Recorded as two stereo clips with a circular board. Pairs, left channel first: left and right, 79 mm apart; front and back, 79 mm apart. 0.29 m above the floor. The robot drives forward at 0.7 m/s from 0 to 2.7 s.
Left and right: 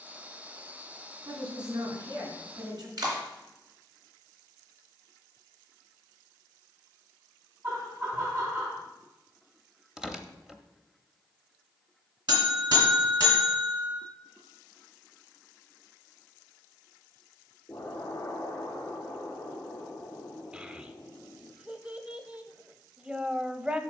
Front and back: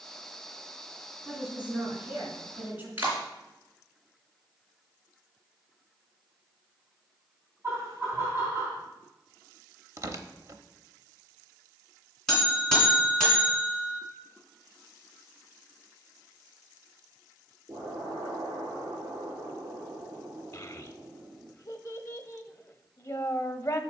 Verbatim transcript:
But it is not here. Can I try? You're right.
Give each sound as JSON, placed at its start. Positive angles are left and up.
{"t": 1.2, "sound": "a woman speaking", "azimuth_deg": -95, "distance_m": 3.0}
{"t": 3.0, "sound": "a clap", "azimuth_deg": -115, "distance_m": 3.0}
{"t": 7.6, "sound": "laughter", "azimuth_deg": -135, "distance_m": 3.0}
{"t": 10.0, "sound": "tearing paper", "azimuth_deg": -170, "distance_m": 0.6}
{"t": 12.3, "sound": "a buzzer", "azimuth_deg": -80, "distance_m": 3.0}
{"t": 17.7, "sound": "an explosion", "azimuth_deg": 150, "distance_m": 2.5}
{"t": 20.5, "sound": "a child speaking", "azimuth_deg": -20, "distance_m": 0.6}